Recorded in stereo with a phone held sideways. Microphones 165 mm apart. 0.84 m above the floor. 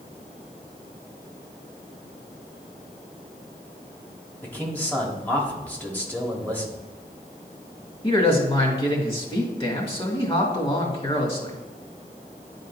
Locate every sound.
4.4 s a man speaking: 10° left (ahead or behind), 1.8 m
8.0 s a man speaking: 35° left (ahead or behind), 2 m